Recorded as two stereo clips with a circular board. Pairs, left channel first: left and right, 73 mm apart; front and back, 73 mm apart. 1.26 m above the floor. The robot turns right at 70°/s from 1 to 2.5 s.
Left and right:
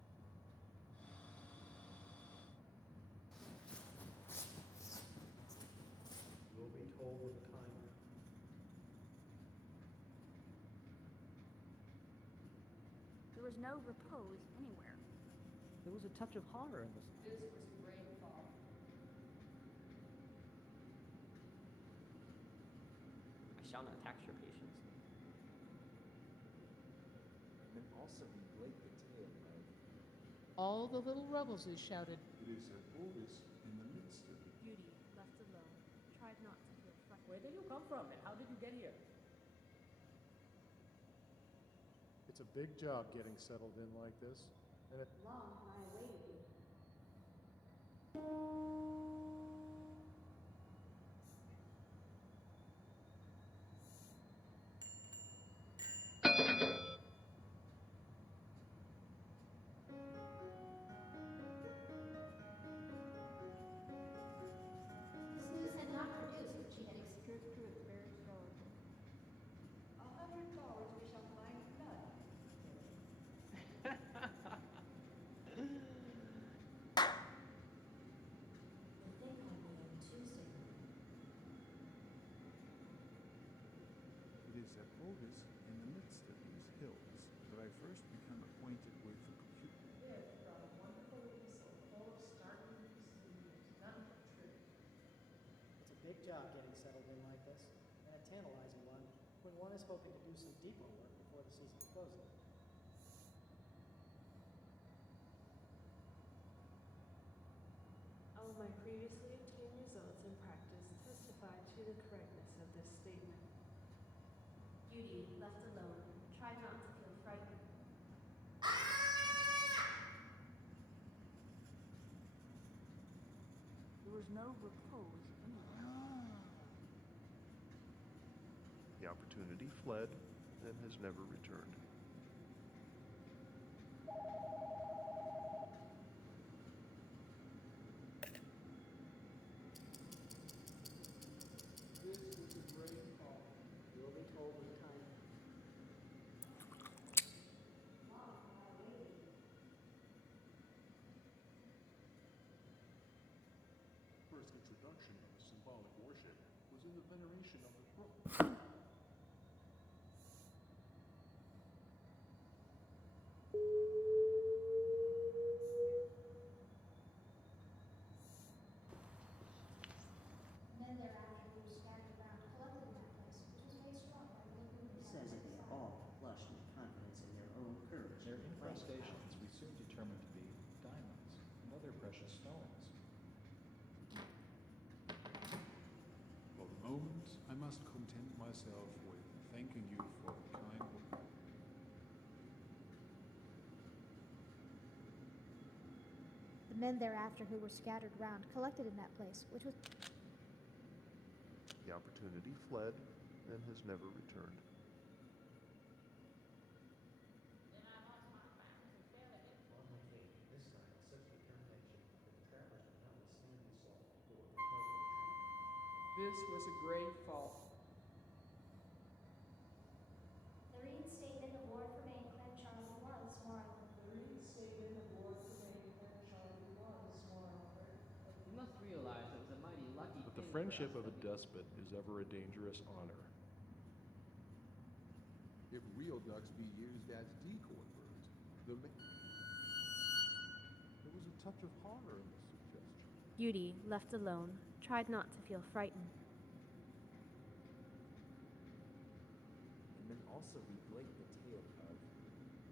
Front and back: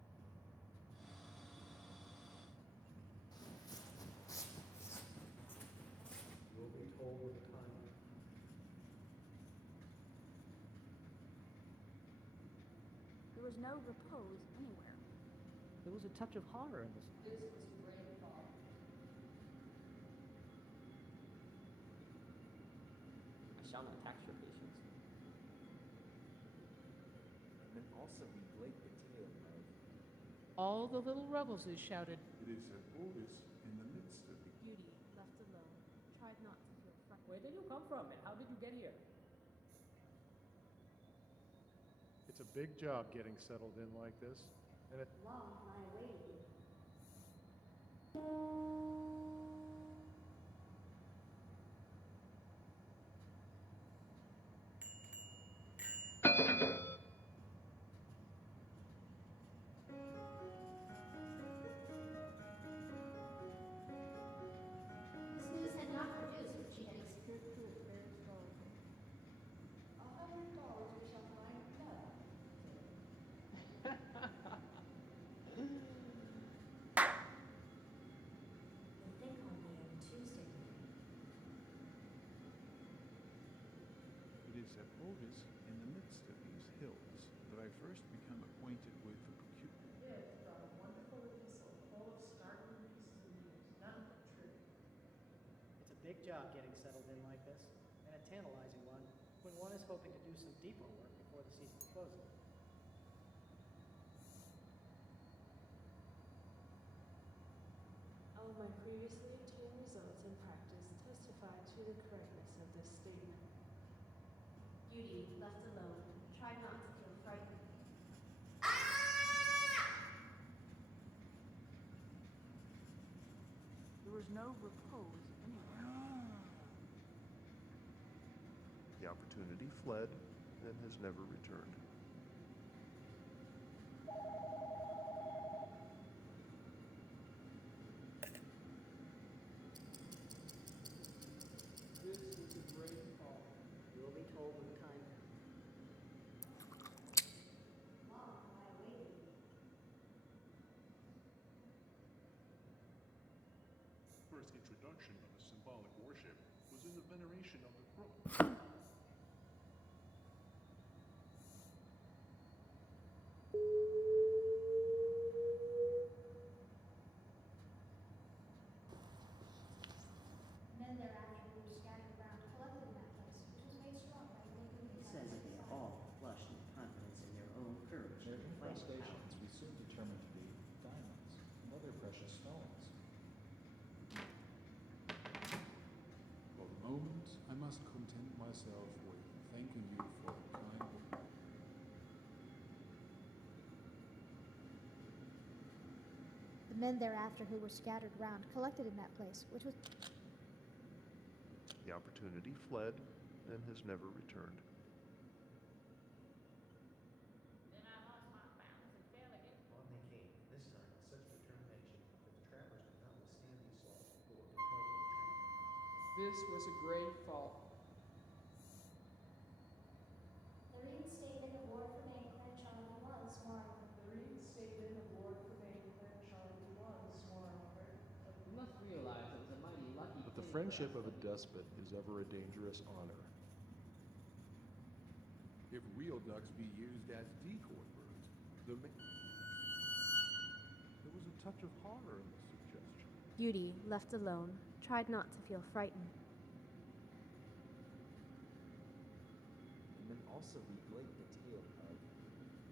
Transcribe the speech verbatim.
You will be told of the conduct. There was no repose anywhere. There was a touch of horror in this. This was a great fall. I shall not tax your patience. And also we break the tale of all the little rebels who shouted, "It is at Otis in the midst of it." Beauty, left alone, tried not to feel frightened. Where did you come from and how did you get here? It's a big job getting settled in like this. And it long have I awaited you. This news had not produced what she had experienced very strong. A hundred dollars or something like that. It is at Otis, in the midst of these hills, that I first become acquainted with Cupid. It brought a wonderful epistle full of startling pieces of news, none of it true. It's a big job getting settled in like this, and a tantalizing one when one is hoping to do some deeper work before the season closes. All of my previously obtained results in practice testify to the correctness of this statement. Beauty, left alone, tried not to feel frightened. There was no repose anywhere. The opportunity fled and has never returned. This is a great fall. You will be told with kindness. Mom, I waited. First introduction of a symbolic worship was in the veneration of the crook. Then thereafter we were scattered around, collecting that place, which was made strong by making the says that they all flush with confidence in their own courage. Their infestations we soon determined to be diamonds and other precious stones. For the moment, I must content myself with thanking you for the kind of The men thereafter who were scattered round collected in that place, which was The opportunity fled and has never returned. Then I lost my balance and fell again. On the cave, this time with such determination that the trappers did not withstand the assault or compel the retreat. This was a grave fall. The reinstatement of Ward for Bankland Charlie one sworn. The reinstatement of Ward for Bankland Charlie one sworn. You must realize that the mighty lucky. But the friendship of a despot is ever a dangerous honor. If real ducks be used as decoy birds, the ma there was a touch of horror in the suggestion. Beauty, left alone, tried not to feel frightened. And then also we relate the tale of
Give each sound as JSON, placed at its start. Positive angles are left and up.
{"t": 3.3, "sound": "footsteps", "azimuth_deg": 5, "distance_m": 3.0}
{"t": 6.5, "sound": "a man speaking", "azimuth_deg": -5, "distance_m": 4.5}
{"t": 13.4, "sound": "a woman speaking", "azimuth_deg": 5, "distance_m": 0.8}
{"t": 15.8, "sound": "a man speaking", "azimuth_deg": 130, "distance_m": 0.6}
{"t": 17.2, "sound": "a woman speaking", "azimuth_deg": 180, "distance_m": 7.5}
{"t": 23.6, "sound": "a man speaking", "azimuth_deg": -175, "distance_m": 1.9}
{"t": 27.6, "sound": "a man speaking", "azimuth_deg": -120, "distance_m": 2.0}
{"t": 30.6, "sound": "a woman speaking", "azimuth_deg": 115, "distance_m": 0.8}
{"t": 32.4, "sound": "a man speaking", "azimuth_deg": -125, "distance_m": 3.0}
{"t": 34.6, "sound": "a woman speaking", "azimuth_deg": -150, "distance_m": 1.4}
{"t": 37.3, "sound": "a man speaking", "azimuth_deg": -145, "distance_m": 2.5}
{"t": 42.3, "sound": "a man speaking", "azimuth_deg": 105, "distance_m": 1.0}
{"t": 45.2, "sound": "a woman speaking", "azimuth_deg": -130, "distance_m": 4.0}
{"t": 48.1, "sound": "a piano", "azimuth_deg": -15, "distance_m": 6.5}
{"t": 54.8, "sound": "a bicycle bell", "azimuth_deg": -110, "distance_m": 2.5}
{"t": 56.2, "sound": "a bell", "azimuth_deg": -5, "distance_m": 0.5}
{"t": 59.9, "sound": "a piano", "azimuth_deg": -50, "distance_m": 4.0}
{"t": 65.3, "sound": "a woman speaking", "azimuth_deg": -55, "distance_m": 9.0}
{"t": 67.2, "sound": "a woman speaking", "azimuth_deg": -150, "distance_m": 1.9}
{"t": 70.0, "sound": "a woman speaking", "azimuth_deg": 175, "distance_m": 5.0}
{"t": 73.5, "sound": "laughter", "azimuth_deg": -5, "distance_m": 1.2}
{"t": 77.0, "sound": "a clap", "azimuth_deg": 110, "distance_m": 0.7}
{"t": 79.0, "sound": "a woman speaking", "azimuth_deg": -95, "distance_m": 5.5}
{"t": 84.5, "sound": "a man speaking", "azimuth_deg": 70, "distance_m": 0.6}
{"t": 89.8, "sound": "a woman speaking", "azimuth_deg": -125, "distance_m": 8.0}
{"t": 95.8, "sound": "a man speaking", "azimuth_deg": 110, "distance_m": 3.0}
{"t": 101.8, "sound": "a clink", "azimuth_deg": 40, "distance_m": 0.8}
{"t": 108.3, "sound": "a woman speaking", "azimuth_deg": 155, "distance_m": 4.5}
{"t": 114.9, "sound": "a woman speaking", "azimuth_deg": -30, "distance_m": 8.0}
{"t": 118.6, "sound": "a scream", "azimuth_deg": -95, "distance_m": 5.5}
{"t": 124.0, "sound": "a woman speaking", "azimuth_deg": -95, "distance_m": 1.1}
{"t": 125.5, "sound": "a blender", "azimuth_deg": 125, "distance_m": 1.3}
{"t": 129.0, "sound": "a man speaking", "azimuth_deg": -25, "distance_m": 0.7}
{"t": 133.9, "sound": "a phone ringing", "azimuth_deg": -15, "distance_m": 1.8}
{"t": 138.2, "sound": "a dropped coin", "azimuth_deg": 160, "distance_m": 0.7}
{"t": 139.7, "sound": "ticking", "azimuth_deg": 180, "distance_m": 3.0}
{"t": 142.0, "sound": "a woman speaking", "azimuth_deg": 55, "distance_m": 3.0}
{"t": 143.9, "sound": "a man speaking", "azimuth_deg": 115, "distance_m": 3.5}
{"t": 146.4, "sound": "chewing", "azimuth_deg": 40, "distance_m": 0.5}
{"t": 148.0, "sound": "a woman speaking", "azimuth_deg": -105, "distance_m": 8.5}
{"t": 154.3, "sound": "a man speaking", "azimuth_deg": 100, "distance_m": 2.5}
{"t": 158.2, "sound": "a thud", "azimuth_deg": -50, "distance_m": 0.6}
{"t": 163.5, "sound": "an alarm", "azimuth_deg": -135, "distance_m": 1.9}
{"t": 168.9, "sound": "a bird", "azimuth_deg": -165, "distance_m": 0.5}
{"t": 170.7, "sound": "a woman speaking", "azimuth_deg": -110, "distance_m": 9.0}
{"t": 175.0, "sound": "a man speaking", "azimuth_deg": 60, "distance_m": 2.5}
{"t": 178.2, "sound": "a man speaking", "azimuth_deg": -165, "distance_m": 1.8}
{"t": 184.1, "sound": "a cupboard door", "azimuth_deg": -95, "distance_m": 1.5}
{"t": 186.6, "sound": "a man speaking", "azimuth_deg": 170, "distance_m": 1.4}
{"t": 190.0, "sound": "knocking", "azimuth_deg": -80, "distance_m": 0.7}
{"t": 196.7, "sound": "a woman speaking", "azimuth_deg": -140, "distance_m": 0.6}
{"t": 199.8, "sound": "a camera shutter", "azimuth_deg": -175, "distance_m": 0.8}
{"t": 201.8, "sound": "a man speaking", "azimuth_deg": -75, "distance_m": 0.7}
{"t": 207.7, "sound": "a woman speaking", "azimuth_deg": -115, "distance_m": 5.5}
{"t": 209.7, "sound": "a man speaking", "azimuth_deg": -90, "distance_m": 4.5}
{"t": 214.6, "sound": "a flute", "azimuth_deg": -145, "distance_m": 1.4}
{"t": 216.2, "sound": "a woman speaking", "azimuth_deg": 35, "distance_m": 2.0}
{"t": 220.7, "sound": "a woman speaking", "azimuth_deg": -160, "distance_m": 8.5}
{"t": 223.9, "sound": "a woman speaking", "azimuth_deg": -90, "distance_m": 6.5}
{"t": 228.5, "sound": "a man speaking", "azimuth_deg": -5, "distance_m": 3.0}
{"t": 230.2, "sound": "a man speaking", "azimuth_deg": 150, "distance_m": 1.1}
{"t": 235.7, "sound": "a man speaking", "azimuth_deg": 120, "distance_m": 1.1}
{"t": 239.0, "sound": "a violin", "azimuth_deg": 65, "distance_m": 4.0}
{"t": 241.0, "sound": "a man speaking", "azimuth_deg": 70, "distance_m": 1.3}
{"t": 243.4, "sound": "a woman speaking", "azimuth_deg": -30, "distance_m": 0.5}
{"t": 249.9, "sound": "a man speaking", "azimuth_deg": 150, "distance_m": 2.0}